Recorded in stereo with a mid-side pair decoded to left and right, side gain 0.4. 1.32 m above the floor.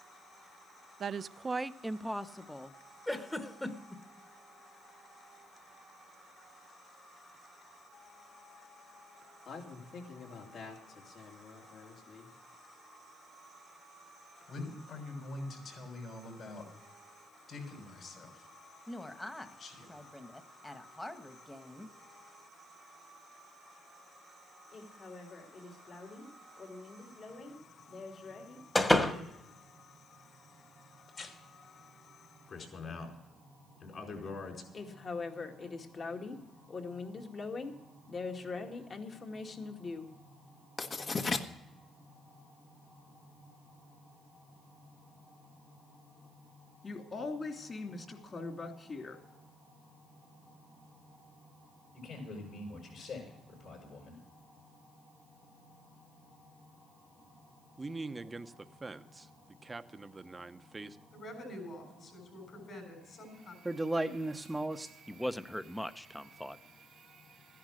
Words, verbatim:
That is quite impossible. I've been thinking about that, said Samuel earnestly. When are you going to tell me all about Dick and myself? Nor I, cried Brenda, at a Harvard game. If, however, it is cloudy or the wind is blowing, there's ready. Chris went out, and other guards. If, however, it is cloudy or the wind is blowing, there is rarely any formation of dew. You always see Mister Clutterbuck here. You can't really mean what you say, replied the woman. Leaning against the fence, the captain of the nine faced. The revenue officers were prevented somehow. Her delight in the smallest. He wasn't hurt much, Tom thought.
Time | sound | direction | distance
1.0 | a woman speaking | 60° right | 0.6 m
3.1 | a giggle | 15° left | 1.3 m
9.4 | a man speaking | 65° left | 3 m
14.5 | a man speaking | 65° left | 6 m
18.9 | a woman speaking | 15° left | 1.5 m
24.7 | a woman speaking | 50° left | 3 m
28.8 | a door slam | 15° left | 1.6 m
31.1 | tearing paper | 50° left | 3 m
32.5 | a man speaking | 50° left | 4.5 m
34.7 | a woman speaking | 45° left | 2 m
40.8 | writing | 40° left | 1.3 m
46.8 | a woman speaking | 40° left | 3 m
51.9 | a man speaking | 65° left | 6 m
57.8 | a man speaking | 25° right | 0.9 m
61.1 | a woman speaking | 60° left | 6.5 m
63.6 | a man speaking | 15° right | 0.9 m
65.1 | a man speaking | 5° left | 0.8 m